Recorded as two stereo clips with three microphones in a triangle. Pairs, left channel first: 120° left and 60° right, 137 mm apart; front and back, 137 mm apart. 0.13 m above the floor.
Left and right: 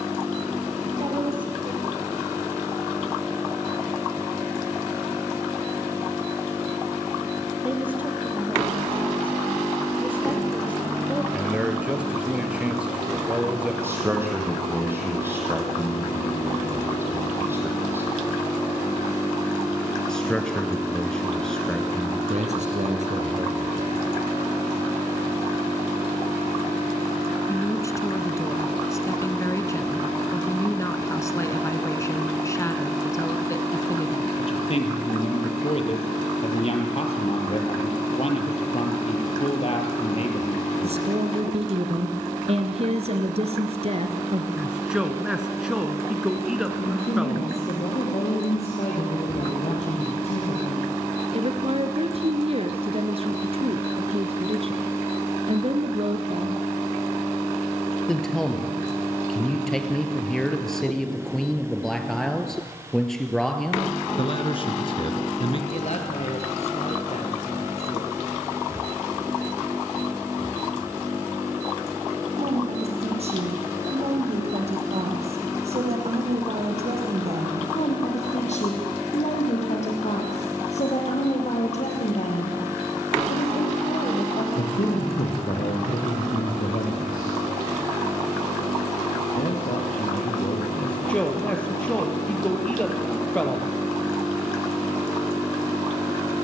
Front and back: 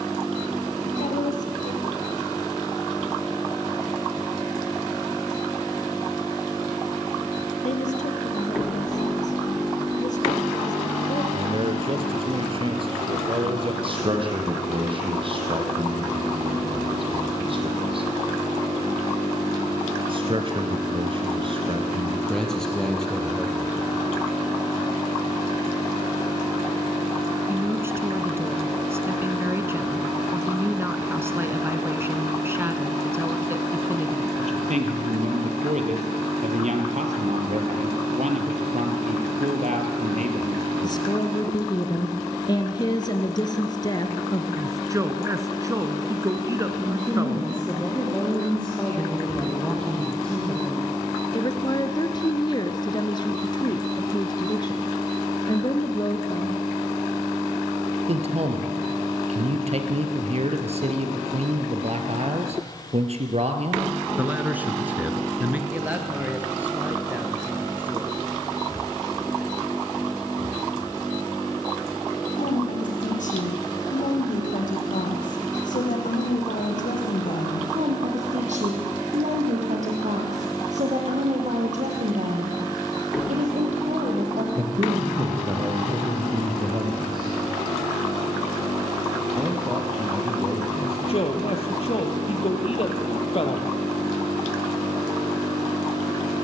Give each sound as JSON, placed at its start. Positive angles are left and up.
{"t": 0.8, "sound": "a woman speaking", "azimuth_deg": -10, "distance_m": 4.0}
{"t": 7.6, "sound": "a woman speaking", "azimuth_deg": 15, "distance_m": 4.0}
{"t": 11.3, "sound": "a man speaking", "azimuth_deg": -140, "distance_m": 3.0}
{"t": 13.8, "sound": "a man speaking", "azimuth_deg": -135, "distance_m": 4.5}
{"t": 20.1, "sound": "a man speaking", "azimuth_deg": -155, "distance_m": 1.4}
{"t": 22.3, "sound": "a man speaking", "azimuth_deg": -85, "distance_m": 3.5}
{"t": 27.5, "sound": "a woman speaking", "azimuth_deg": 140, "distance_m": 1.5}
{"t": 34.4, "sound": "a man speaking", "azimuth_deg": 160, "distance_m": 3.5}
{"t": 40.8, "sound": "a woman speaking", "azimuth_deg": -50, "distance_m": 2.0}
{"t": 44.6, "sound": "a man speaking", "azimuth_deg": -140, "distance_m": 1.7}
{"t": 46.8, "sound": "a woman speaking", "azimuth_deg": 80, "distance_m": 5.0}
{"t": 51.3, "sound": "a woman speaking", "azimuth_deg": -45, "distance_m": 1.5}
{"t": 58.1, "sound": "a man speaking", "azimuth_deg": -155, "distance_m": 3.0}
{"t": 64.2, "sound": "a man speaking", "azimuth_deg": 110, "distance_m": 2.0}
{"t": 65.7, "sound": "a man speaking", "azimuth_deg": 105, "distance_m": 3.0}
{"t": 72.4, "sound": "a woman speaking", "azimuth_deg": -20, "distance_m": 7.0}
{"t": 77.7, "sound": "a woman speaking", "azimuth_deg": 155, "distance_m": 6.0}
{"t": 84.5, "sound": "a man speaking", "azimuth_deg": 125, "distance_m": 4.0}
{"t": 89.3, "sound": "a man speaking", "azimuth_deg": 100, "distance_m": 4.5}
{"t": 90.8, "sound": "a man speaking", "azimuth_deg": 40, "distance_m": 3.5}